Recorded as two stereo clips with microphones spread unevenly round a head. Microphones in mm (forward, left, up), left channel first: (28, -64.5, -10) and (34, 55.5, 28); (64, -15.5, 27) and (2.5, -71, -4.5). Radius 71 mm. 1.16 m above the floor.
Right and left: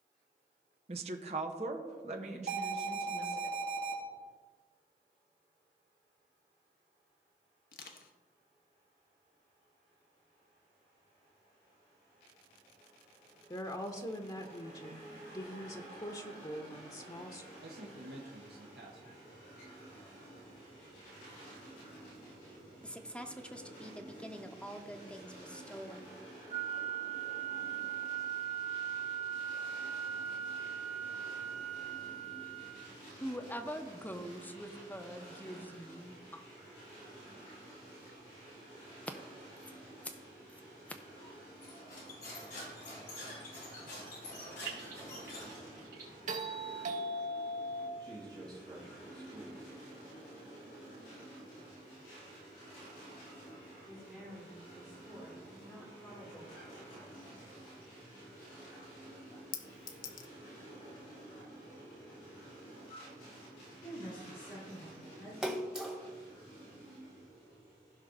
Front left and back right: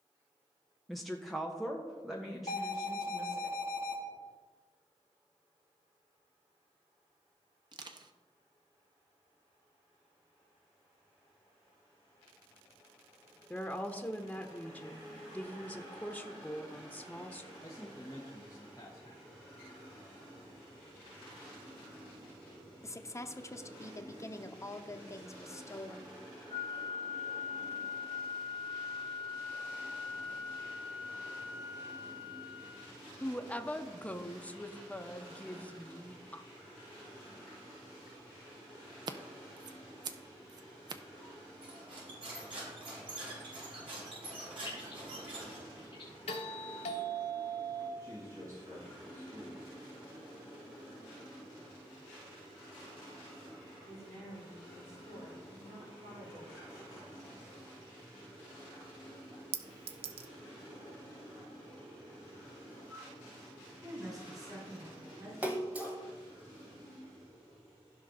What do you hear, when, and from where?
0.9 s a woman speaking: 145° left, 0.7 m; by 3.5 s 135° left, 2.5 m
2.5 s an alarm: 90° left, 3 m
7.7 s crushing: 105° right, 1.1 m
13.5 s a woman speaking: 35° right, 0.8 m
17.6 s a man speaking: 115° left, 1.0 m
22.8 s a woman speaking: 20° right, 0.7 m
26.5 s a flute: 70° left, 3.5 m
33.2 s a woman speaking: 45° right, 0.8 m
39.1 s scissors: 165° right, 0.5 m
41.6 s cutlery clinking: 125° right, 4.5 m
44.6 s keys jangling: 100° left, 4 m
46.3 s a doorbell: 60° left, 1.4 m
48.0 s a man speaking: 155° left, 1.8 m
53.9 s a woman speaking: straight behind, 3.5 m
59.5 s a clink: 135° right, 0.7 m
63.8 s a woman speaking: 90° right, 3.5 m
65.4 s a splash: 120° left, 1.0 m